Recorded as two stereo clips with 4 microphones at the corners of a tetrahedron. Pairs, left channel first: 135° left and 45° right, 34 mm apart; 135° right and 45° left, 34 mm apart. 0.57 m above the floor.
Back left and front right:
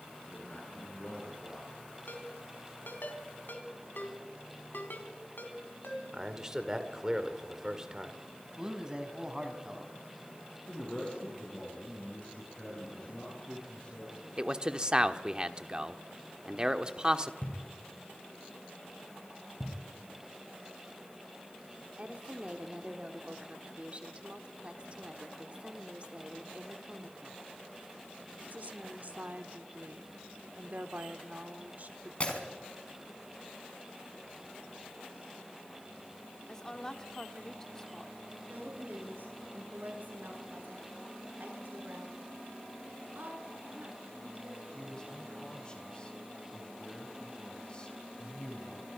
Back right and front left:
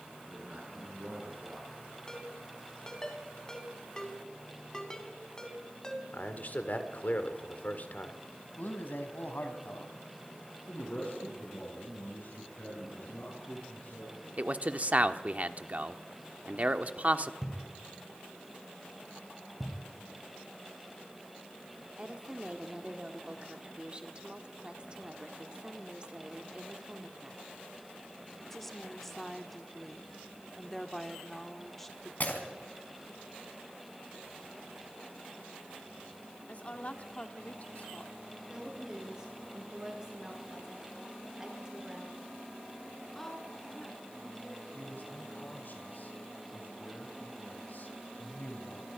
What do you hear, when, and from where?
0.3 s a man speaking: 90° left, 9.5 m
2.1 s a ringtone: 155° left, 3 m
6.1 s a man speaking: 110° right, 2 m
8.6 s a man speaking: 110° right, 3.5 m
10.7 s a man speaking: 165° right, 8 m
14.4 s a man speaking: 15° left, 1.0 m
17.4 s a thud: 120° left, 6 m
22.0 s a woman speaking: 5° right, 1.6 m
28.4 s a woman speaking: 50° right, 1.3 m
32.2 s breaking glass: 170° right, 3.5 m
36.5 s a woman speaking: 160° right, 1.5 m
38.5 s a woman speaking: 25° right, 9 m
43.1 s a woman speaking: 50° right, 6 m
44.7 s a man speaking: 160° right, 3 m